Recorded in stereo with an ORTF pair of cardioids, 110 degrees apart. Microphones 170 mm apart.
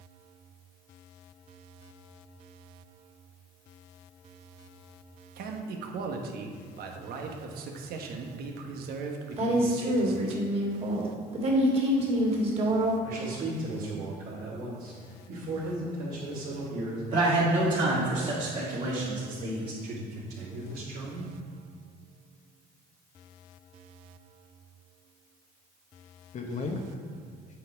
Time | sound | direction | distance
5.4 | a man speaking | 70° right | 1.1 m
9.4 | a woman speaking | 40° right | 2.5 m
13.0 | a man speaking | 60° right | 2.5 m
17.1 | a man speaking | 40° right | 2.5 m
19.8 | a man speaking | 65° right | 2.5 m
26.3 | a man speaking | 45° left | 0.8 m